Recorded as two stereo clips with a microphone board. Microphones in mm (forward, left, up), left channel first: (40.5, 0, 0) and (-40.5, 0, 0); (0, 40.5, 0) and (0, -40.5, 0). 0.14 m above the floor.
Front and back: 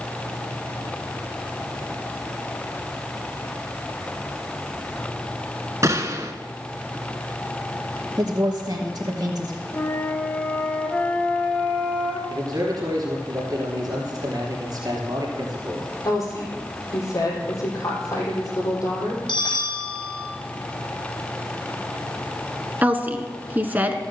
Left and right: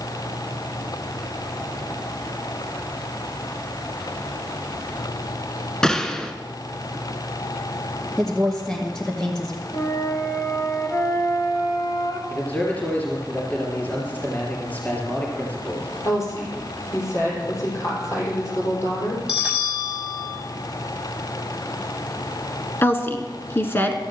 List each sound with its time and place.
5.8 s a gunshot: 165° left, 1.0 m
8.2 s a woman speaking: 170° left, 2 m
9.7 s a flute: 65° left, 1.5 m
12.3 s a man speaking: 160° left, 3 m
16.1 s a woman speaking: 40° left, 5 m
19.3 s a bell: 5° right, 4 m
22.8 s a woman speaking: 130° left, 1.3 m